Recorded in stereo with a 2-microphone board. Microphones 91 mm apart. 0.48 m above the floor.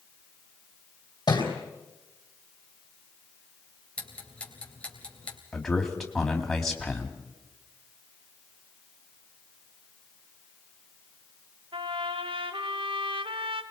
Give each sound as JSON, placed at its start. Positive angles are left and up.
{"t": 1.3, "sound": "a thud", "side_deg": 45, "distance_m": 4.0}
{"t": 4.0, "sound": "ticking", "side_deg": 15, "distance_m": 2.5}
{"t": 5.5, "sound": "a man speaking", "side_deg": 5, "distance_m": 3.0}
{"t": 11.7, "sound": "a trumpet", "side_deg": -70, "distance_m": 1.2}